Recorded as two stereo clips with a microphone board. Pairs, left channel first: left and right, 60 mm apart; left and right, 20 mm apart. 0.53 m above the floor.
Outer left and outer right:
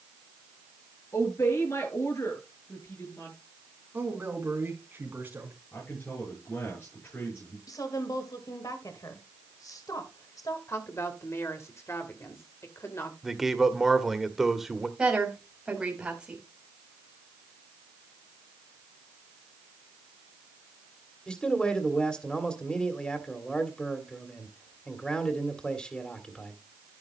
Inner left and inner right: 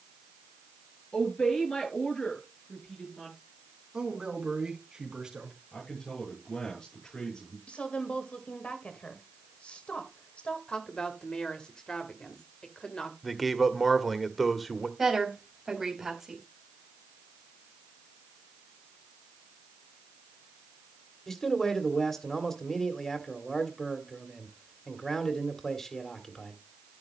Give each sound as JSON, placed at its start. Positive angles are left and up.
{"t": 1.1, "sound": "a woman speaking", "side_deg": 55, "distance_m": 8.5}
{"t": 3.9, "sound": "a man speaking", "side_deg": -30, "distance_m": 4.5}
{"t": 5.7, "sound": "a man speaking", "side_deg": 35, "distance_m": 8.0}
{"t": 7.7, "sound": "a woman speaking", "side_deg": 70, "distance_m": 1.9}
{"t": 10.7, "sound": "a woman speaking", "side_deg": 45, "distance_m": 2.5}
{"t": 13.2, "sound": "a man speaking", "side_deg": -5, "distance_m": 1.4}
{"t": 15.0, "sound": "a woman speaking", "side_deg": -15, "distance_m": 3.5}
{"t": 21.3, "sound": "a man speaking", "side_deg": 15, "distance_m": 2.0}